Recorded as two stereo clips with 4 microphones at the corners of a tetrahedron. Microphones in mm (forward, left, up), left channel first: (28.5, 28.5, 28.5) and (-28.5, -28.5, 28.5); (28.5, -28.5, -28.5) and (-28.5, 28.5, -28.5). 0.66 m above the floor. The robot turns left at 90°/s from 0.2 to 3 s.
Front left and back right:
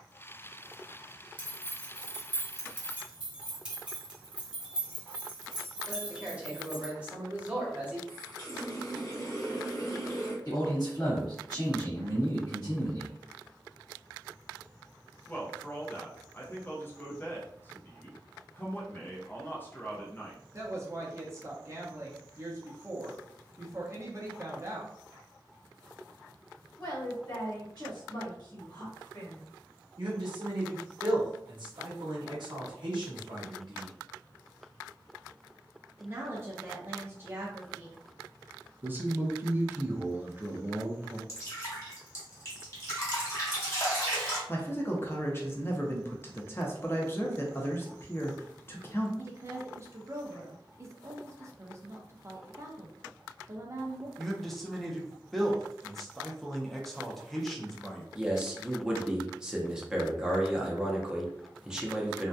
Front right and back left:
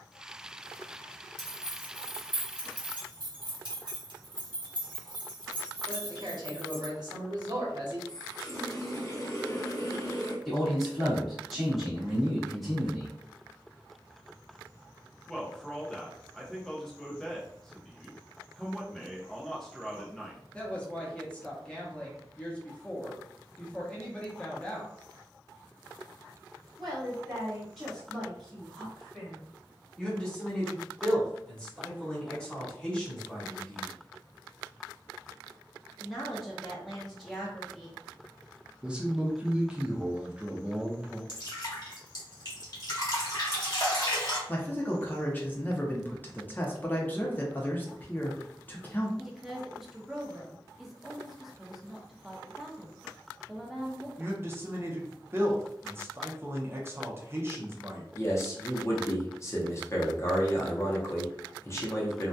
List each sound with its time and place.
1.4 s keys jangling: 65° right, 0.9 m; by 6.9 s 150° left, 0.9 m
5.9 s a man speaking: 155° left, 1.0 m
8.1 s a running tap: straight ahead, 0.7 m
10.4 s a man speaking: 45° left, 1.5 m
15.3 s a man speaking: 30° left, 0.6 m
20.5 s a woman speaking: 115° right, 0.7 m
26.8 s a woman speaking: 40° left, 1.4 m
30.0 s a man speaking: 120° right, 1.0 m
36.0 s a woman speaking: 125° right, 0.5 m
38.8 s a man speaking: 165° right, 0.5 m
41.3 s dripping: 5° right, 1.3 m
44.5 s a man speaking: 5° left, 0.6 m
49.2 s a woman speaking: 140° right, 0.5 m
54.2 s a man speaking: 130° left, 0.5 m
58.1 s a man speaking: 60° right, 0.7 m